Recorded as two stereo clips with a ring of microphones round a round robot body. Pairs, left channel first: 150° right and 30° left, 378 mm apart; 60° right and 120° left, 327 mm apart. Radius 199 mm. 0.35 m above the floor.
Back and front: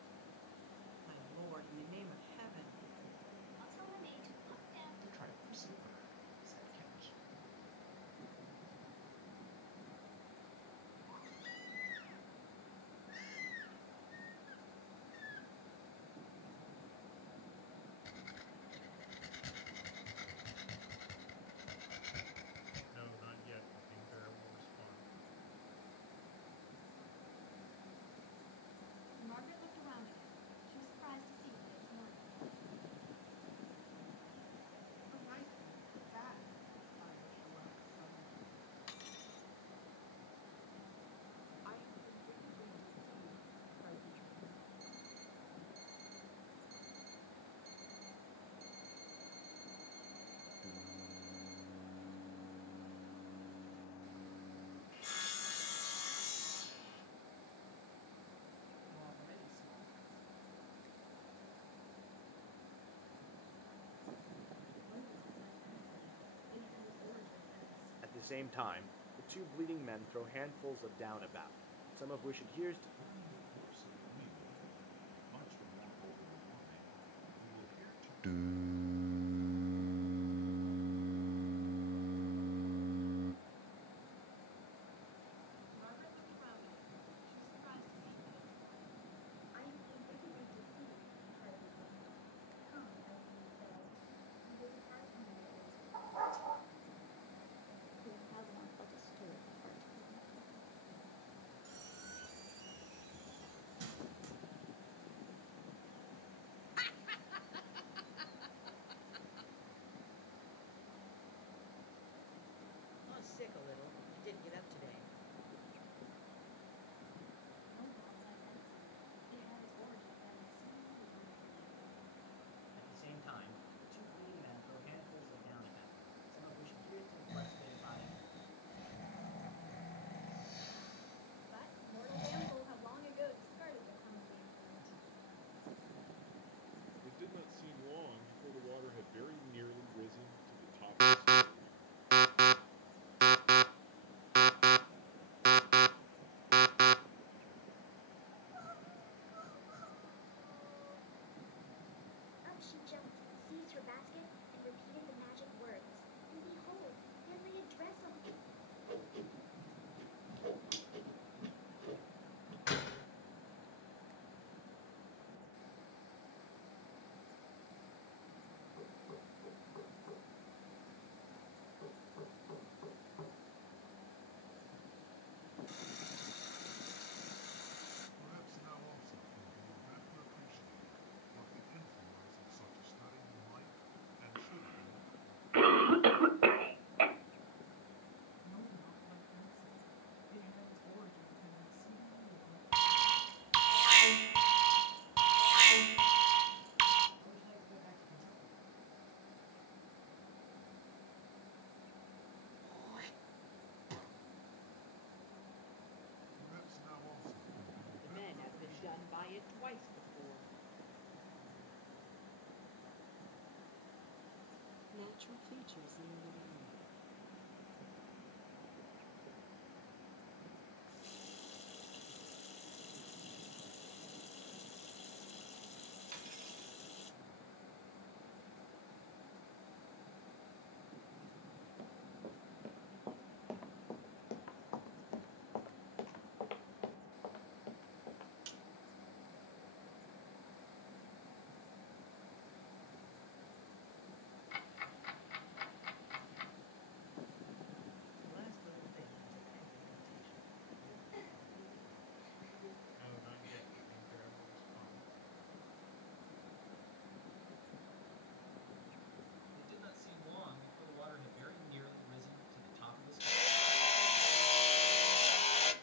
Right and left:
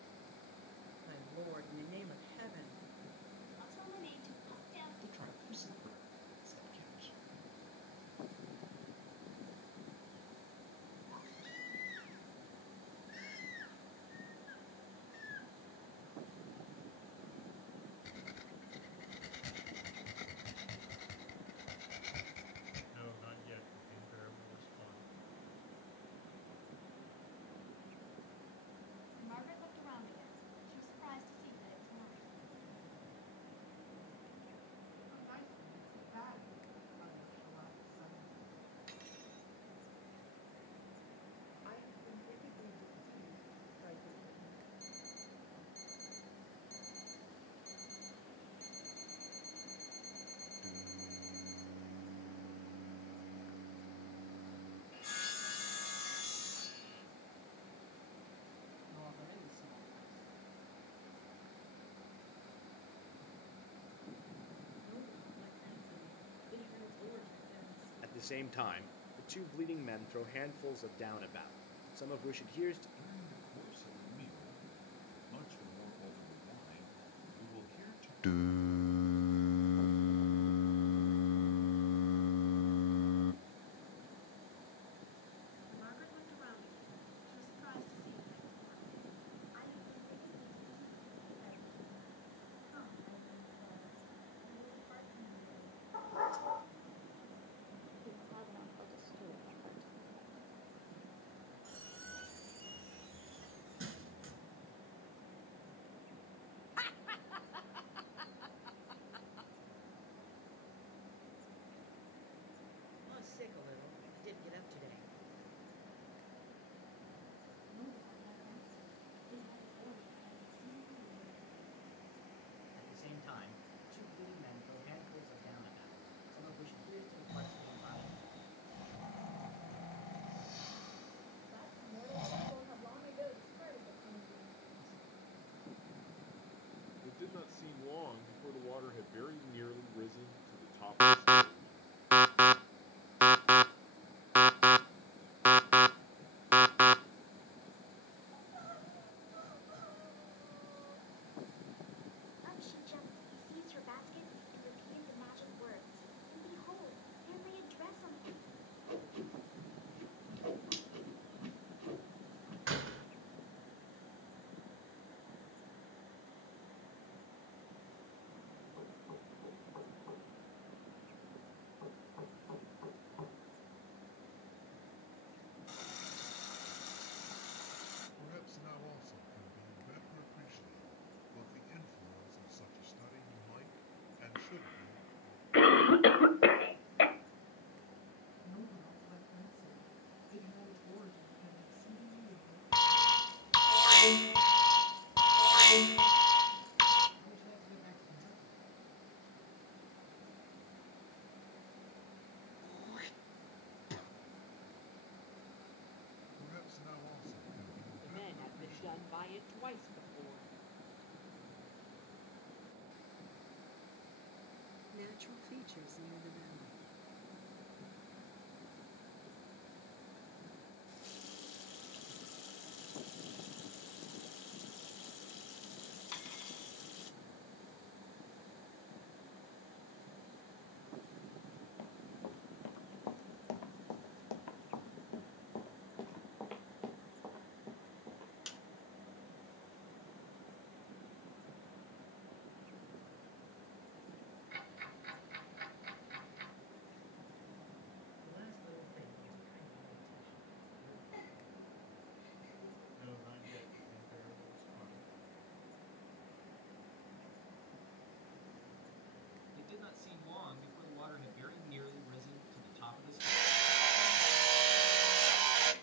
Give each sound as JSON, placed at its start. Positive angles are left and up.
{"t": 1.1, "sound": "a woman speaking", "azimuth_deg": 70, "distance_m": 1.7}
{"t": 3.6, "sound": "a woman speaking", "azimuth_deg": 10, "distance_m": 4.0}
{"t": 5.0, "sound": "a woman speaking", "azimuth_deg": 50, "distance_m": 4.0}
{"t": 11.1, "sound": "a baby crying", "azimuth_deg": -115, "distance_m": 4.5}
{"t": 18.1, "sound": "breathing", "azimuth_deg": -95, "distance_m": 1.2}
{"t": 22.9, "sound": "a man speaking", "azimuth_deg": -105, "distance_m": 2.5}
{"t": 29.2, "sound": "a woman speaking", "azimuth_deg": -100, "distance_m": 3.0}
{"t": 35.1, "sound": "a woman speaking", "azimuth_deg": 165, "distance_m": 4.5}
{"t": 38.9, "sound": "cutlery clinking", "azimuth_deg": -175, "distance_m": 1.1}
{"t": 41.6, "sound": "a woman speaking", "azimuth_deg": -115, "distance_m": 1.8}
{"t": 44.8, "sound": "an alarm clock", "azimuth_deg": 25, "distance_m": 2.5}
{"t": 50.6, "sound": "singing", "azimuth_deg": 130, "distance_m": 0.5}
{"t": 54.9, "sound": "sawing", "azimuth_deg": -125, "distance_m": 4.0}
{"t": 58.9, "sound": "a man speaking", "azimuth_deg": 45, "distance_m": 3.0}
{"t": 64.8, "sound": "a woman speaking", "azimuth_deg": 5, "distance_m": 5.5}
{"t": 68.0, "sound": "a man speaking", "azimuth_deg": -50, "distance_m": 0.9}
{"t": 73.0, "sound": "a man speaking", "azimuth_deg": 5, "distance_m": 3.5}
{"t": 78.2, "sound": "singing", "azimuth_deg": -35, "distance_m": 0.5}
{"t": 85.7, "sound": "a woman speaking", "azimuth_deg": -5, "distance_m": 5.5}
{"t": 89.5, "sound": "a woman speaking", "azimuth_deg": -120, "distance_m": 5.0}
{"t": 95.9, "sound": "a dog barking", "azimuth_deg": -5, "distance_m": 4.5}
{"t": 98.0, "sound": "a woman speaking", "azimuth_deg": 165, "distance_m": 0.9}
{"t": 101.7, "sound": "a squeak", "azimuth_deg": 70, "distance_m": 1.2}
{"t": 106.8, "sound": "laughter", "azimuth_deg": -135, "distance_m": 0.9}
{"t": 113.0, "sound": "a man speaking", "azimuth_deg": 160, "distance_m": 1.3}
{"t": 117.7, "sound": "a woman speaking", "azimuth_deg": -165, "distance_m": 4.5}
{"t": 122.8, "sound": "a man speaking", "azimuth_deg": -105, "distance_m": 2.0}
{"t": 127.3, "sound": "snoring", "azimuth_deg": -85, "distance_m": 2.5}
{"t": 131.5, "sound": "a woman speaking", "azimuth_deg": -160, "distance_m": 1.5}
{"t": 137.0, "sound": "a man speaking", "azimuth_deg": 10, "distance_m": 0.9}
{"t": 141.0, "sound": "an alarm", "azimuth_deg": 45, "distance_m": 0.5}
{"t": 148.3, "sound": "crying", "azimuth_deg": 110, "distance_m": 2.5}
{"t": 152.4, "sound": "a woman speaking", "azimuth_deg": -95, "distance_m": 2.0}
{"t": 158.2, "sound": "a whoosh", "azimuth_deg": 85, "distance_m": 4.0}
{"t": 162.7, "sound": "a door slam", "azimuth_deg": 160, "distance_m": 1.2}
{"t": 168.8, "sound": "knocking", "azimuth_deg": -95, "distance_m": 3.5}
{"t": 175.7, "sound": "a running tap", "azimuth_deg": -85, "distance_m": 1.6}
{"t": 178.2, "sound": "a man speaking", "azimuth_deg": -5, "distance_m": 1.7}
{"t": 184.3, "sound": "a cough", "azimuth_deg": -10, "distance_m": 2.5}
{"t": 188.4, "sound": "a woman speaking", "azimuth_deg": -115, "distance_m": 5.0}
{"t": 192.7, "sound": "an alarm", "azimuth_deg": 15, "distance_m": 1.4}
{"t": 197.2, "sound": "a man speaking", "azimuth_deg": 0, "distance_m": 5.5}
{"t": 202.6, "sound": "throat clearing", "azimuth_deg": -5, "distance_m": 1.4}
{"t": 206.4, "sound": "a man speaking", "azimuth_deg": 0, "distance_m": 1.8}
{"t": 208.0, "sound": "a woman speaking", "azimuth_deg": -105, "distance_m": 1.5}
{"t": 214.9, "sound": "a woman speaking", "azimuth_deg": 95, "distance_m": 0.9}
{"t": 220.9, "sound": "a running tap", "azimuth_deg": -80, "distance_m": 1.4}
{"t": 226.1, "sound": "cutlery clinking", "azimuth_deg": -40, "distance_m": 2.0}
{"t": 231.8, "sound": "running footsteps", "azimuth_deg": -30, "distance_m": 1.8}
{"t": 238.5, "sound": "a snare drum", "azimuth_deg": 30, "distance_m": 3.5}
{"t": 244.5, "sound": "ticking", "azimuth_deg": 180, "distance_m": 2.0}
{"t": 248.2, "sound": "a man speaking", "azimuth_deg": 180, "distance_m": 2.5}
{"t": 251.1, "sound": "a giggle", "azimuth_deg": -110, "distance_m": 3.5}
{"t": 253.0, "sound": "a man speaking", "azimuth_deg": -155, "distance_m": 4.5}
{"t": 259.6, "sound": "a man speaking", "azimuth_deg": 85, "distance_m": 4.0}
{"t": 263.2, "sound": "hammering", "azimuth_deg": 135, "distance_m": 1.4}